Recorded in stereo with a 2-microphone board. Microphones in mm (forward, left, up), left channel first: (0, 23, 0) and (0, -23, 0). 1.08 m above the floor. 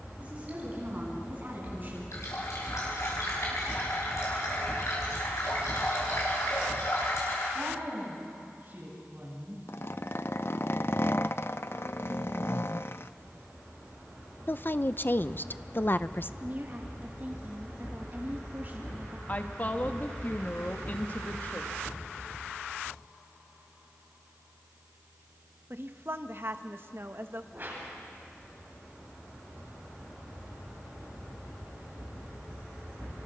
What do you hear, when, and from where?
0.2 s a woman speaking: 30° right (ahead or behind), 8 m; by 2.0 s 40° right (ahead or behind), 9.5 m
2.1 s a running tap: 70° left (ahead or behind), 9 m
7.5 s a woman speaking: 35° right (ahead or behind), 9.5 m
9.7 s a zipper: 50° left (ahead or behind), 0.5 m
14.5 s a woman speaking: 40° left (ahead or behind), 0.6 m
16.4 s a woman speaking: 40° right (ahead or behind), 2.0 m
19.3 s a woman speaking: 35° left (ahead or behind), 1.6 m
25.7 s a woman speaking: 50° right (ahead or behind), 1.2 m
27.5 s a whoosh: 40° right (ahead or behind), 9 m